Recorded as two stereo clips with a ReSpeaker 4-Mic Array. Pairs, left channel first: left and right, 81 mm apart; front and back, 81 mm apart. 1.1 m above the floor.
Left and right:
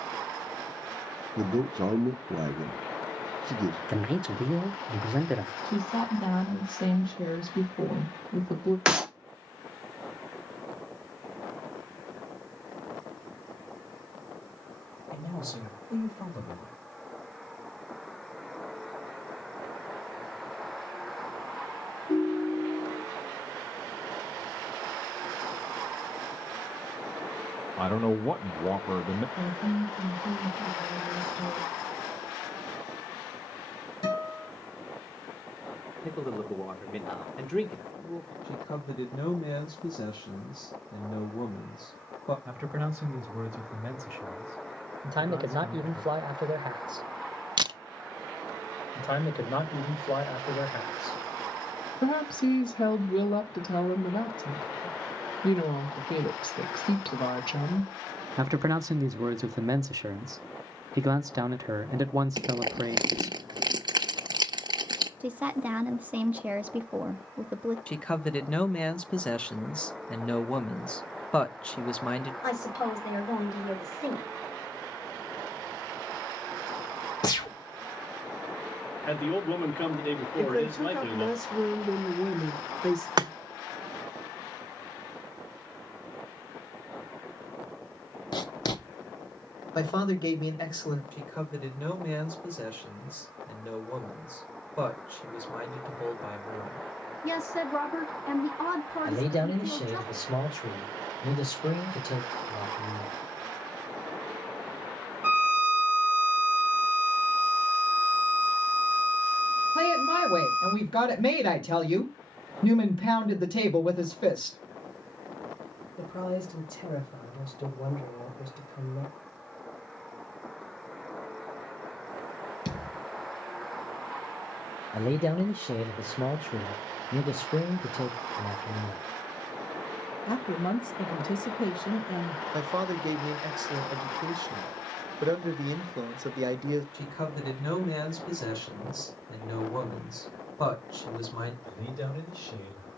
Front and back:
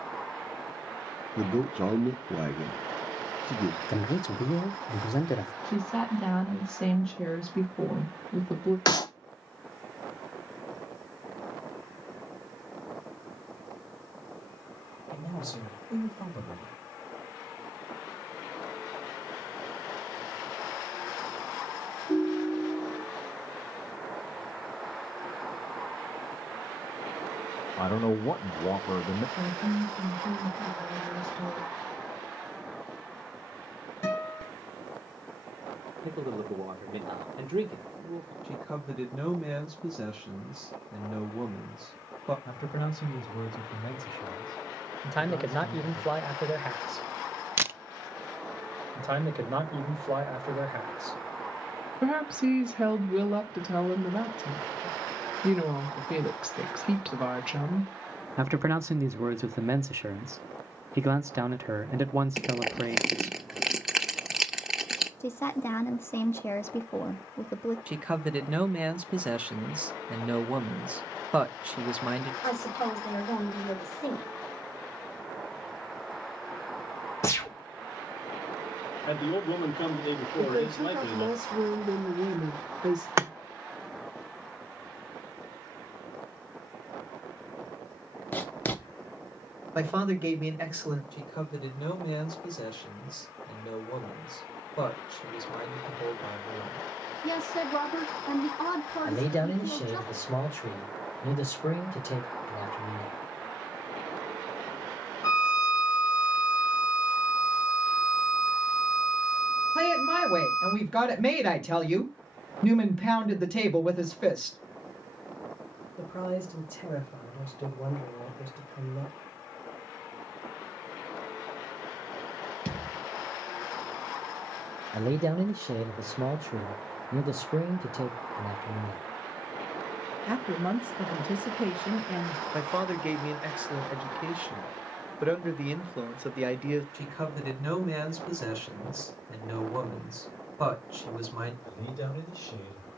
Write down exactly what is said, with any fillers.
Controllo wagon. Sige, Kanahin sa tiyo. Ang presenter ah. He sat down in the same chair as before, with the book. And now, sir, will you follow me? I don't know what Whopper the Take a little of the water, Minna, and drink it. She coveted no man's possessions and no woman's. But after pronouncing these words with immense assurance, in time they could not even fly after their hats. In time they could not even fly after their hats. Perhaps he's held Will up to tell him about something. You know Uncle Felix thinks heaps of our chum. After pronouncing these words with immense assurance, he glanced down at her and at once fell a prey to his... They sat down in the same chair as before, with the blue... She coveted no man's possessions and no woman's, but she was minded... I suppose they are going to hear the singing. Had the old woman come the day before, it is likely enough... If they took up less room than the women, I... My father gave me an excellent... She coveted no man's possessions and no woman's, but she was minded to hold by her own. Yes, said Robert, and the odd part I lay down in the shade just... of a small tree near the spring to take an afternoon nap. Play it my way, and we've got it made, I tell you. Newman pounded the table with his fist. Surprised and terrified, I stood wondering what was to come next. I lay down in the shade of a small tree near the spring to take an afternoon nap. After months of anticipation and... My father gave me an excellent education, but under the influence of the idea... She coveted no man's possessions and no woman's, but she was mine... I lay down in the shade of a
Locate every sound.
1.4 s a man speaking: 110° right, 0.6 m
3.9 s a man speaking: 15° right, 0.8 m
5.7 s a woman speaking: 80° left, 2.0 m
8.9 s a clap: 15° right, 0.8 m
15.1 s a man speaking: 45° left, 4.5 m
22.1 s a ringtone: 70° left, 1.8 m
27.8 s a man speaking: 10° left, 0.5 m
29.4 s a woman speaking: 80° left, 2 m
34.0 s a guitar: 60° left, 3.5 m
36.0 s a man speaking: 170° left, 0.9 m
38.4 s a man speaking: 95° left, 1.2 m
42.5 s a man speaking: 5° right, 1.3 m
45.0 s a man speaking: 90° right, 0.8 m
47.6 s a camera shutter: 115° right, 0.5 m
49.0 s a man speaking: 135° left, 1.8 m
52.0 s a woman speaking: 105° left, 1.4 m
58.4 s a man speaking: 130° right, 0.7 m
62.4 s crushing: 95° right, 0.7 m
65.2 s a woman speaking: 30° right, 0.5 m
67.9 s a man speaking: 140° left, 0.7 m
72.4 s a woman speaking: 50° left, 3.5 m
77.2 s a gunshot: 55° left, 1.9 m
79.0 s a man speaking: 25° left, 2 m
80.4 s a woman speaking: 170° left, 1.1 m
83.2 s chopping: 120° right, 0.8 m
88.3 s writing: 65° left, 1.1 m
89.8 s a man speaking: 115° left, 3 m
91.1 s a man speaking: 25° left, 3 m
97.2 s a woman speaking: 35° left, 2.5 m
99.0 s a man speaking: 65° left, 3.5 m
105.2 s a violin: 25° right, 0.8 m
109.8 s a woman speaking: 80° left, 1.7 m
116.0 s a man speaking: 65° left, 4.5 m
122.7 s a thud: 75° left, 2.5 m
124.9 s a man speaking: 145° left, 0.8 m
130.3 s a woman speaking: 105° left, 1.3 m
132.5 s a man speaking: 110° right, 0.9 m
136.9 s a man speaking: 120° left, 3.5 m
141.6 s a man speaking: 50° left, 6 m